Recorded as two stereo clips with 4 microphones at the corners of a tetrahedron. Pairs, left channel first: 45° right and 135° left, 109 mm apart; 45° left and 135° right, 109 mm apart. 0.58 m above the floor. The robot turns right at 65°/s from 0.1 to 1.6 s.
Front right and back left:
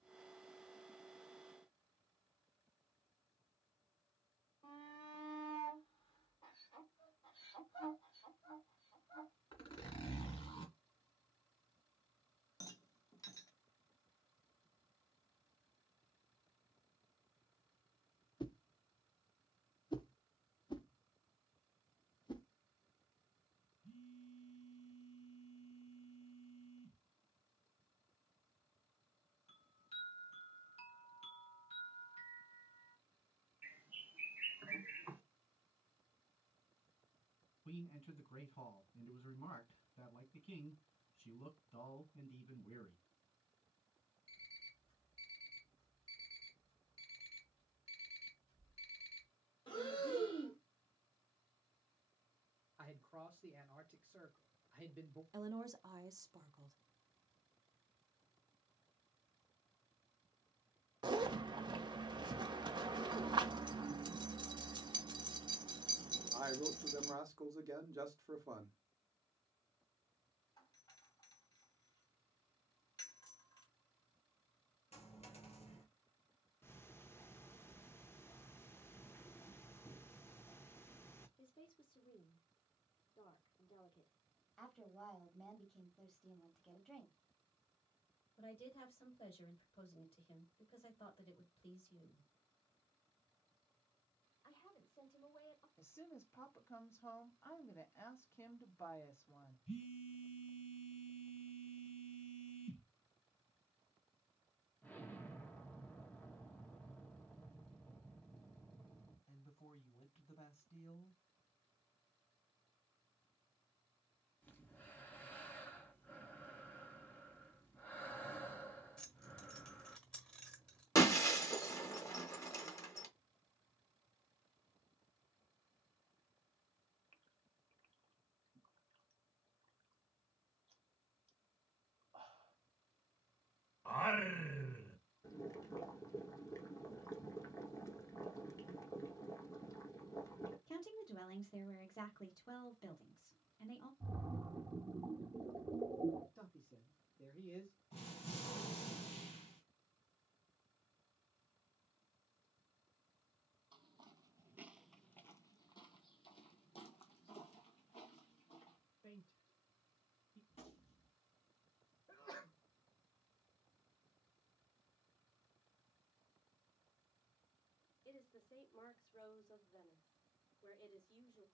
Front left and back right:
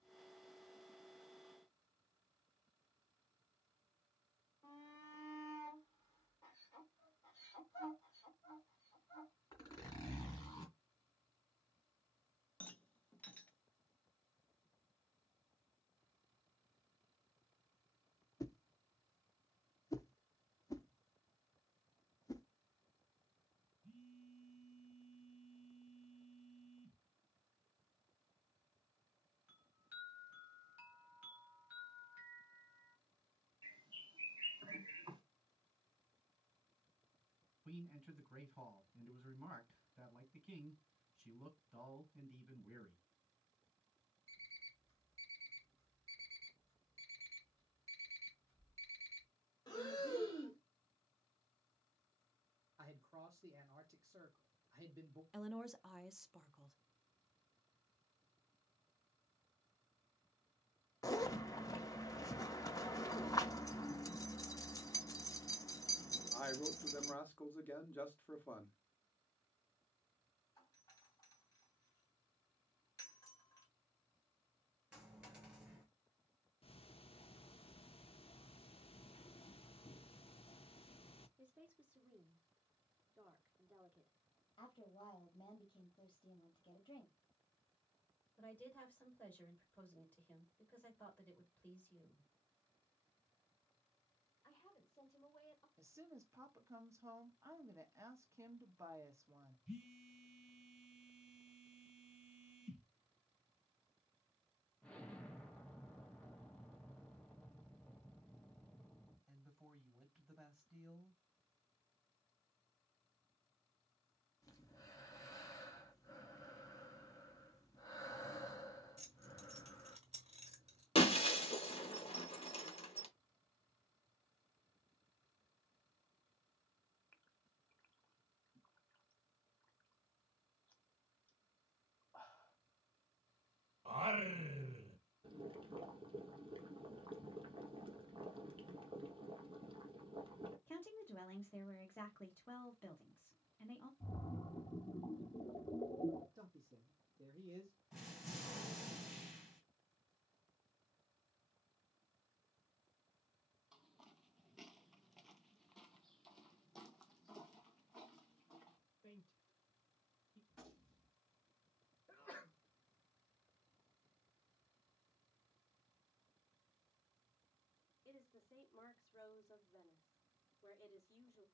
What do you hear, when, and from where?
4.6 s a shout: 15° right, 2.5 m
9.5 s a zipper: 10° right, 2 m
12.6 s a rattle: 25° right, 0.6 m
18.4 s a whoosh: 10° right, 0.5 m
23.8 s a phone buzzing: 50° right, 2.5 m
29.5 s a chime: 60° right, 2 m
33.6 s a bird: 155° right, 0.9 m
37.6 s a man speaking: 50° right, 3 m
44.3 s an alarm clock: 20° right, 2.5 m
49.7 s breathing: 5° right, 1.4 m
52.8 s a man speaking: 160° right, 1.1 m
55.3 s a woman speaking: 140° left, 0.7 m
61.0 s a zipper: 100° left, 0.6 m
66.3 s a man speaking: 110° left, 1.1 m
70.6 s a doorbell: 10° right, 3 m
74.9 s a dropped coin: 55° right, 2 m
76.6 s ticking: 20° left, 0.5 m
81.4 s a woman speaking: 60° right, 1.6 m
84.6 s a woman speaking: 35° left, 1.5 m
88.4 s a woman speaking: 30° right, 3 m
94.4 s a woman speaking: 10° right, 2.5 m
95.8 s a woman speaking: 90° right, 1.1 m
99.7 s a phone buzzing: 50° right, 1.5 m
104.8 s an explosion: 15° right, 1.1 m
109.3 s a woman speaking: 45° right, 3 m
114.4 s breathing: 15° left, 1.0 m
119.0 s keys jangling: 130° right, 1.2 m
121.0 s breaking glass: 15° left, 1.1 m
127.1 s a gasp: 115° left, 1.1 m
133.8 s singing: 120° right, 1.2 m
135.2 s boiling: 105° right, 1.1 m
140.7 s a woman speaking: 20° right, 1.0 m
144.0 s a splash: 75° left, 0.9 m
146.3 s a man speaking: 115° right, 1.2 m
147.9 s an explosion: 50° right, 3 m
153.7 s footsteps: 140° left, 0.8 m; by 158.8 s 40° right, 2 m
159.0 s a woman speaking: 10° right, 2.5 m
160.5 s a gunshot: 45° right, 2.5 m
162.1 s a sneeze: 20° right, 1.6 m
168.1 s a woman speaking: 10° right, 1.8 m